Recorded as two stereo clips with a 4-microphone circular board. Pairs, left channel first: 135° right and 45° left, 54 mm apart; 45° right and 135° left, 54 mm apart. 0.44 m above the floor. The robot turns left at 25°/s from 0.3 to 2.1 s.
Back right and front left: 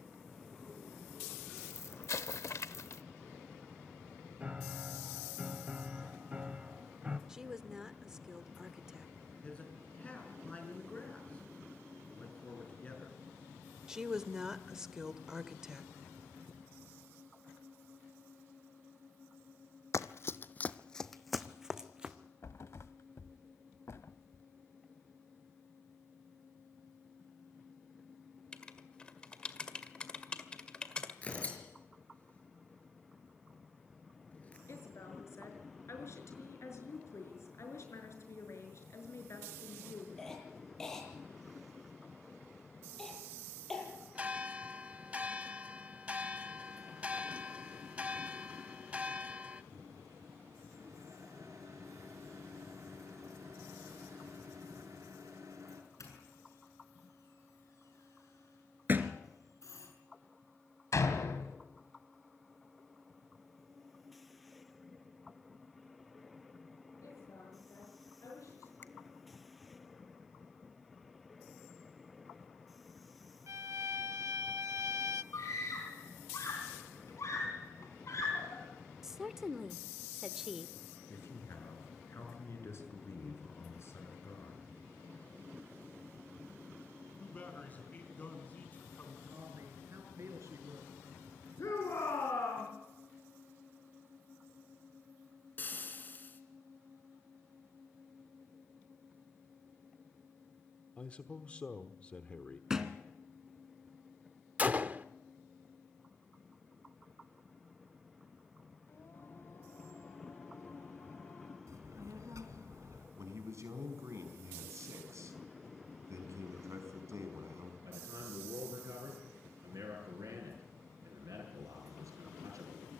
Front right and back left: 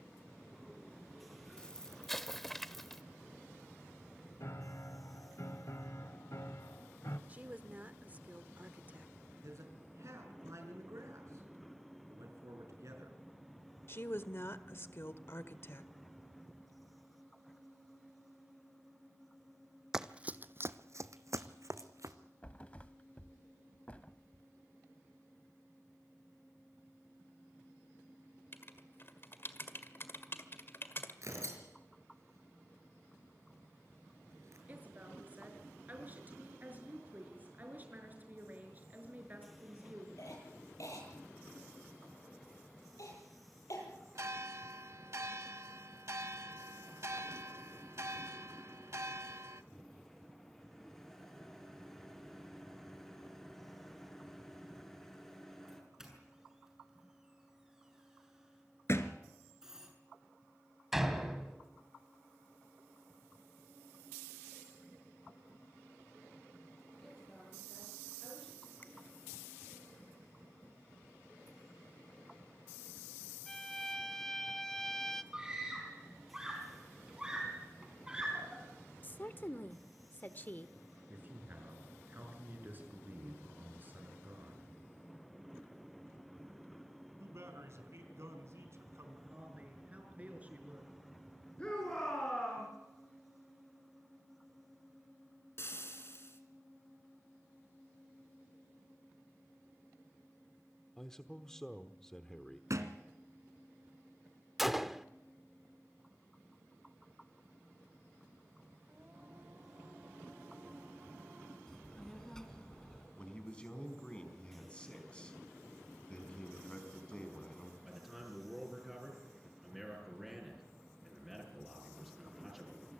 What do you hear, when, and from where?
1.6 s an explosion: 115° right, 0.7 m; by 3.0 s 130° right, 0.7 m
4.4 s a piano: 20° right, 1.1 m
7.3 s a woman speaking: 115° left, 1.2 m
9.4 s a man speaking: 160° left, 4.5 m
13.9 s a woman speaking: 30° right, 1.3 m
19.9 s running footsteps: 145° right, 0.9 m; by 22.1 s 115° left, 1.9 m
22.4 s a thud: 110° right, 0.8 m
28.5 s writing: 70° right, 1.9 m
31.2 s tearing paper: 160° left, 5.5 m
34.7 s a woman speaking: 165° right, 5.5 m
40.2 s a cough: 55° right, 10 m
44.1 s a bell: 110° left, 0.8 m
49.7 s a microwave: 35° left, 6 m
55.7 s a doorbell: 145° right, 7 m
58.9 s a thud: 10° right, 1.9 m
60.9 s a door slam: 140° right, 2.5 m
67.0 s a woman speaking: 125° right, 9.5 m
68.8 s a finger snap: 90° right, 1.5 m
73.5 s a violin: 35° left, 0.9 m
75.3 s a scream: 150° right, 4 m
79.0 s a woman speaking: 30° right, 1.0 m
81.1 s a man speaking: 170° right, 6 m
87.2 s a man speaking: 165° left, 4.5 m
89.3 s a man speaking: 75° left, 6 m
91.6 s a shout: 115° right, 6 m
95.6 s frying: 80° right, 2.5 m
101.0 s a man speaking: 110° right, 1.0 m
102.7 s a thud: 125° left, 2 m
104.6 s a gunshot: 55° left, 0.8 m
108.9 s singing: 170° right, 3 m
111.7 s a child speaking: 35° left, 3 m
113.2 s a man speaking: 25° left, 5 m
117.8 s a man speaking: 50° left, 5.5 m